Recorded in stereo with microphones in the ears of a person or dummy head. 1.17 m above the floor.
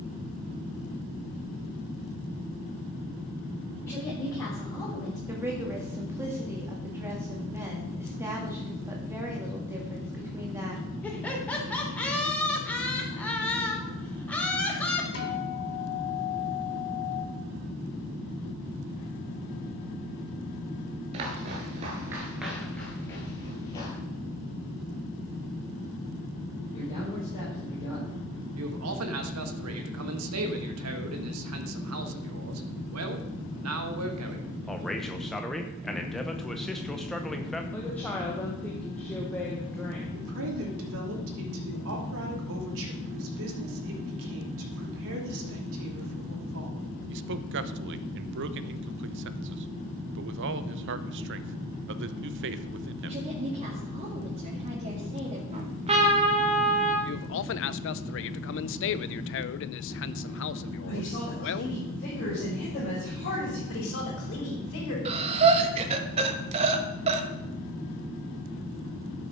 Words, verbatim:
Juliet Newcastle. Oh, it's The rigorous simplicity of the dress of men establishes but very little difference between that. Your downward steps have begun. You've often asked us three to come and stay with you, Toad, in this handsome house of yours. Well, now we're going. I'll raise your salary and endeavour to assist your struggling family. Like a child unthinking she'll beg and drink. The prelude developed into the operatic overture whose business it became to prepare the spectator for the fall. He spoke gustily in broken, incomplete sentences, but with all his heart and strength of the new faith within him. Juliet Newcastle. Oh, Windsor, can I dare to say that... You've often asked us three to come and stay with you, Toad, in this handsome house of yours. But he saw the well, clinging fingers and hit them as hard as he could. But he saw the clinging fingers.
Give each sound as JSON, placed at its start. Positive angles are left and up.
{"t": 3.8, "sound": "a woman speaking", "side_deg": 15, "distance_m": 5.5}
{"t": 5.3, "sound": "a woman speaking", "side_deg": -15, "distance_m": 2.5}
{"t": 11.0, "sound": "laughter", "side_deg": 15, "distance_m": 3.0}
{"t": 15.1, "sound": "a guitar", "side_deg": 85, "distance_m": 3.0}
{"t": 21.1, "sound": "footsteps", "side_deg": -35, "distance_m": 1.3}
{"t": 26.7, "sound": "a man speaking", "side_deg": 35, "distance_m": 5.0}
{"t": 28.6, "sound": "a man speaking", "side_deg": -85, "distance_m": 1.2}
{"t": 34.7, "sound": "a man speaking", "side_deg": 0, "distance_m": 1.0}
{"t": 37.7, "sound": "a woman speaking", "side_deg": 10, "distance_m": 1.4}
{"t": 40.1, "sound": "a woman speaking", "side_deg": -75, "distance_m": 3.0}
{"t": 47.1, "sound": "a man speaking", "side_deg": -60, "distance_m": 0.8}
{"t": 53.1, "sound": "a woman speaking", "side_deg": -35, "distance_m": 2.0}
{"t": 55.5, "sound": "a trumpet", "side_deg": -30, "distance_m": 1.7}
{"t": 57.0, "sound": "a man speaking", "side_deg": 65, "distance_m": 0.6}
{"t": 60.9, "sound": "a woman speaking", "side_deg": 45, "distance_m": 6.0}
{"t": 63.7, "sound": "a woman speaking", "side_deg": 80, "distance_m": 3.5}
{"t": 65.0, "sound": "breathing", "side_deg": -35, "distance_m": 1.1}